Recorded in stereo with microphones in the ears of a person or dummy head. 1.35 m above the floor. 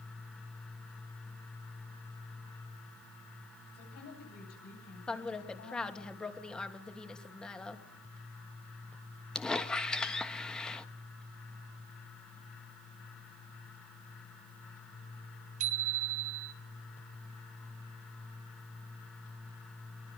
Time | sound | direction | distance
3.7 | a woman speaking | 60° left (ahead or behind) | 10 m
5.1 | a woman speaking | centre (ahead or behind) | 2.5 m
9.3 | a squeak | centre (ahead or behind) | 1.3 m
15.6 | a bicycle bell | 45° right (ahead or behind) | 2 m